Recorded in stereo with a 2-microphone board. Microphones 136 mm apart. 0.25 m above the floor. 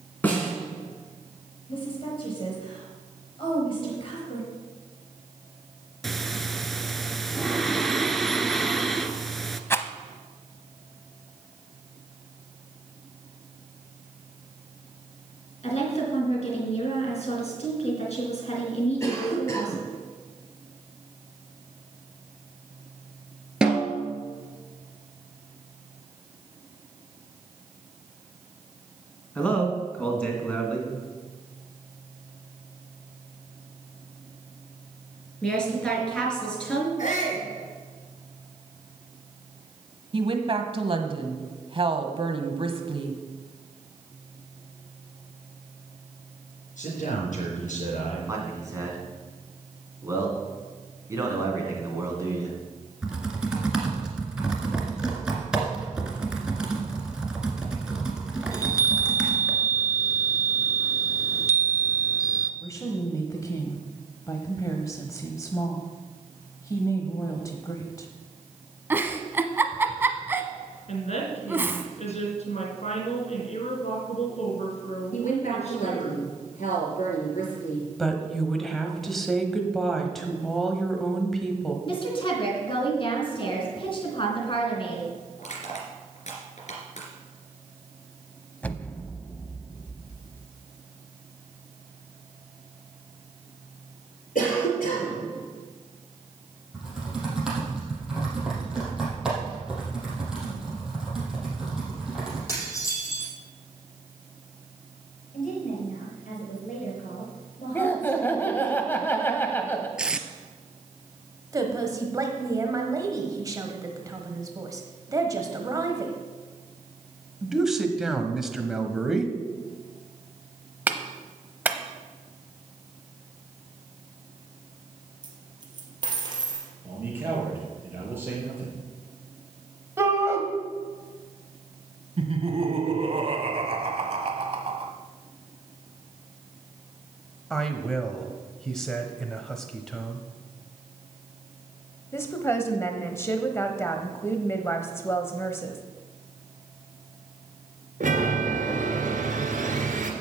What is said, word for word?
Missus Spencer says, "Oh, Mister Cuthbert." At length, upon her getting nearer, I saw distinctly that she was heading immediately for us. "Hello," called Dick loudly. Mir's cathartic capsules took. He went back to London, hell burning briskly. "Sit down, Turkey," said I, finding his head. "Well, you don't know everything in the world, do you?" Richelieu made the king, by comparison, seem small. He made royalty great. "In that case, is it to my final and irrevocable overthrow?" He went back to London, hell burning briskly. "But you would have to say goodbye to all your own people." Mister Tedrick, going downstairs, pitched upon the parlor maid. "Don't post you blatantly and my lady," he shouted at the top of his voice. "They're just arriving." "Do sit down, Mister Melbury." "Call me coward, and I will say nothing." "I will," he said in a husky tone. This proposed amendment should without doubt include midwives as well as nurses.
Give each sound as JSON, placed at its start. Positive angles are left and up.
{"t": 0.2, "sound": "a snare drum", "side_deg": 15, "distance_m": 3.5}
{"t": 1.7, "sound": "a woman speaking", "side_deg": 40, "distance_m": 4.5}
{"t": 6.0, "sound": "breathing", "side_deg": 0, "distance_m": 0.7}
{"t": 9.7, "sound": "a rattle", "side_deg": 20, "distance_m": 0.6}
{"t": 15.6, "sound": "a woman speaking", "side_deg": 50, "distance_m": 3.5}
{"t": 19.0, "sound": "a cough", "side_deg": 20, "distance_m": 1.4}
{"t": 23.6, "sound": "a snare drum", "side_deg": -5, "distance_m": 1.8}
{"t": 29.4, "sound": "a man speaking", "side_deg": 10, "distance_m": 2.5}
{"t": 35.4, "sound": "a woman speaking", "side_deg": 5, "distance_m": 4.0}
{"t": 37.0, "sound": "a shout", "side_deg": 65, "distance_m": 3.5}
{"t": 40.1, "sound": "a woman speaking", "side_deg": -40, "distance_m": 1.2}
{"t": 46.8, "sound": "a man speaking", "side_deg": 65, "distance_m": 4.5}
{"t": 48.3, "sound": "a man speaking", "side_deg": -20, "distance_m": 3.0}
{"t": 53.0, "sound": "typing on a keyboard", "side_deg": -5, "distance_m": 2.0}
{"t": 58.5, "sound": "a chime", "side_deg": 25, "distance_m": 0.7}
{"t": 62.6, "sound": "a woman speaking", "side_deg": 25, "distance_m": 1.1}
{"t": 68.9, "sound": "a giggle", "side_deg": -15, "distance_m": 0.9}
{"t": 70.9, "sound": "a woman speaking", "side_deg": 55, "distance_m": 3.0}
{"t": 75.1, "sound": "a woman speaking", "side_deg": 65, "distance_m": 4.0}
{"t": 78.0, "sound": "a woman speaking", "side_deg": 0, "distance_m": 1.5}
{"t": 81.8, "sound": "a woman speaking", "side_deg": 40, "distance_m": 3.0}
{"t": 85.4, "sound": "crushing", "side_deg": 60, "distance_m": 2.5}
{"t": 88.6, "sound": "an explosion", "side_deg": 10, "distance_m": 0.8}
{"t": 94.3, "sound": "a cough", "side_deg": 80, "distance_m": 5.0}
{"t": 96.7, "sound": "typing on a keyboard", "side_deg": -5, "distance_m": 4.0}
{"t": 102.5, "sound": "dishes clattering", "side_deg": 20, "distance_m": 5.0}
{"t": 105.3, "sound": "a woman speaking", "side_deg": 70, "distance_m": 4.5}
{"t": 107.7, "sound": "laughter", "side_deg": 15, "distance_m": 1.0}
{"t": 110.0, "sound": "tape being pulled", "side_deg": -5, "distance_m": 0.7}
{"t": 111.5, "sound": "a woman speaking", "side_deg": -25, "distance_m": 1.4}
{"t": 117.4, "sound": "a man speaking", "side_deg": -5, "distance_m": 1.1}
{"t": 120.9, "sound": "a clap", "side_deg": -10, "distance_m": 0.8}
{"t": 125.2, "sound": "a dropped coin", "side_deg": -35, "distance_m": 2.5}
{"t": 126.8, "sound": "a man speaking", "side_deg": -15, "distance_m": 4.5}
{"t": 130.0, "sound": "a shout", "side_deg": -20, "distance_m": 1.6}
{"t": 132.2, "sound": "laughter", "side_deg": -45, "distance_m": 1.3}
{"t": 137.5, "sound": "a man speaking", "side_deg": 5, "distance_m": 0.9}
{"t": 142.1, "sound": "a woman speaking", "side_deg": 20, "distance_m": 0.9}
{"t": 148.0, "sound": "a chime", "side_deg": -75, "distance_m": 1.8}